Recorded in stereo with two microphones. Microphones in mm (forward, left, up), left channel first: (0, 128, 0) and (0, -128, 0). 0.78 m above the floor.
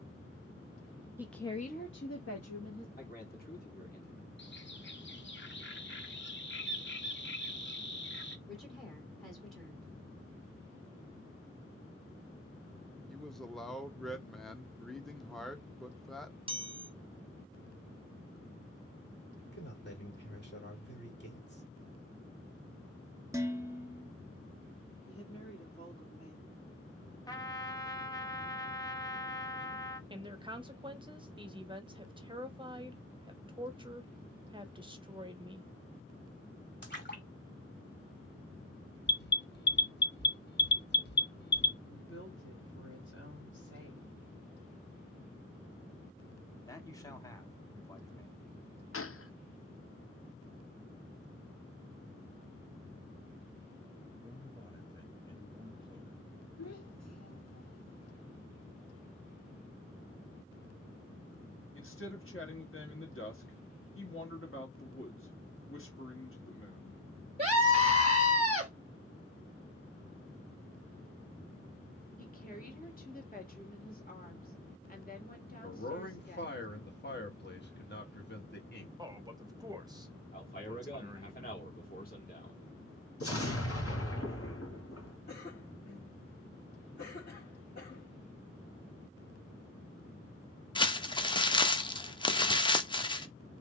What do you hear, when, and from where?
1.2 s a woman speaking: 10° right (ahead or behind), 0.6 m; by 2.9 s 70° left (ahead or behind), 1.4 m
3.0 s a man speaking: 35° left (ahead or behind), 1.9 m
4.4 s a bird: 45° left (ahead or behind), 0.9 m
8.5 s a woman speaking: centre (ahead or behind), 1.6 m
13.1 s a man speaking: centre (ahead or behind), 0.7 m
16.5 s a chime: 20° right (ahead or behind), 0.8 m
19.4 s a man speaking: 45° left (ahead or behind), 2 m
23.3 s dishes clattering: 10° right (ahead or behind), 0.7 m
25.1 s a woman speaking: 40° left (ahead or behind), 2 m
27.3 s a trumpet: 15° left (ahead or behind), 0.8 m
30.1 s a woman speaking: 20° right (ahead or behind), 0.7 m
36.8 s a splash: 40° left (ahead or behind), 2.5 m
39.1 s an alarm: 40° left (ahead or behind), 0.7 m
41.9 s a woman speaking: 50° left (ahead or behind), 2 m
46.6 s a man speaking: 15° left (ahead or behind), 1.0 m
48.9 s a gunshot: 55° left (ahead or behind), 0.5 m
54.2 s a man speaking: 20° right (ahead or behind), 1.9 m
56.6 s a child speaking: 80° left, 1.4 m
61.8 s a man speaking: 55° left (ahead or behind), 1.6 m
67.4 s a scream: 25° right (ahead or behind), 0.8 m
72.2 s a woman speaking: 35° left (ahead or behind), 1.5 m
75.6 s a man speaking: 40° left (ahead or behind), 1.2 m
79.0 s a man speaking: 15° right (ahead or behind), 0.9 m
80.3 s a man speaking: 35° left (ahead or behind), 2 m
83.2 s an explosion: 60° left (ahead or behind), 1.4 m
85.3 s a cough: 40° left (ahead or behind), 1.6 m
90.8 s crumpling: 20° left (ahead or behind), 0.6 m